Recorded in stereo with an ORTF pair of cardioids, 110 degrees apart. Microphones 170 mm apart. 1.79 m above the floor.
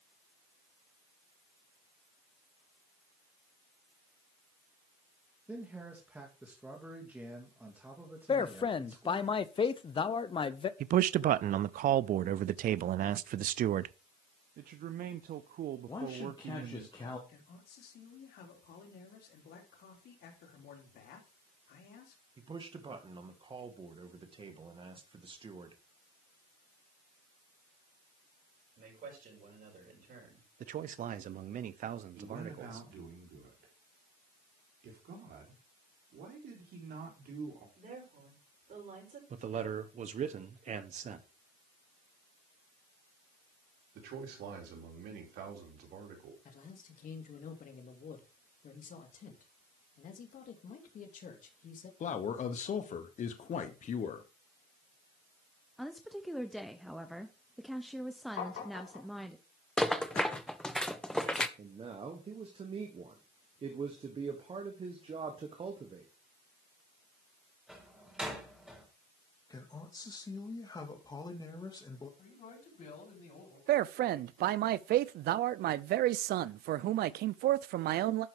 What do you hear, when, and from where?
5.5 s a man speaking: 10° right, 2.5 m
8.3 s a man speaking: 30° left, 0.8 m
10.8 s a man speaking: 50° right, 0.5 m
14.6 s a man speaking: 55° right, 0.8 m
15.9 s a man speaking: 25° left, 1.9 m
17.3 s a man speaking: 65° left, 3.5 m
22.4 s a man speaking: 30° right, 2 m
28.8 s a man speaking: 50° right, 7 m
30.6 s a man speaking: 50° right, 0.9 m
32.2 s a man speaking: 65° right, 3.5 m
37.8 s a woman speaking: 50° right, 6.5 m
39.3 s a man speaking: 45° right, 1.3 m
44.0 s a man speaking: 65° right, 4 m
46.5 s a man speaking: 50° left, 2.5 m
52.0 s a man speaking: 45° left, 1.3 m
55.8 s a woman speaking: straight ahead, 0.9 m
58.4 s tapping: 65° left, 3.5 m
59.8 s a rattle: 5° left, 1.0 m
61.6 s a man speaking: 30° right, 1.6 m
67.7 s a door slam: 5° right, 4 m
69.5 s a man speaking: 20° left, 2.5 m
72.2 s a man speaking: 40° left, 6 m
73.7 s a man speaking: 65° right, 0.6 m